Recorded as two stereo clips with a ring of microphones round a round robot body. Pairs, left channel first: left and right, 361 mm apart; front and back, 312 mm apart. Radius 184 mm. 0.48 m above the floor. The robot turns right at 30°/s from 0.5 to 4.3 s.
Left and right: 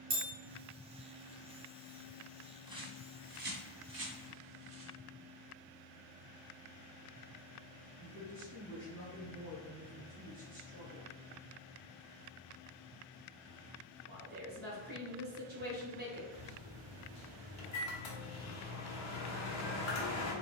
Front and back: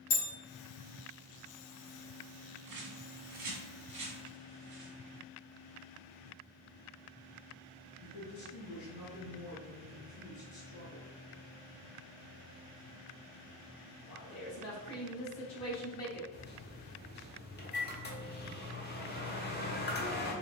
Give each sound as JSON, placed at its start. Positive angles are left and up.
{"t": 0.1, "sound": "a bell", "azimuth_deg": -40, "distance_m": 1.4}
{"t": 2.7, "sound": "a bird", "azimuth_deg": -160, "distance_m": 1.0}
{"t": 8.0, "sound": "a woman speaking", "azimuth_deg": -40, "distance_m": 2.0}
{"t": 14.1, "sound": "a woman speaking", "azimuth_deg": -35, "distance_m": 1.6}
{"t": 16.3, "sound": "a microwave", "azimuth_deg": 55, "distance_m": 1.1}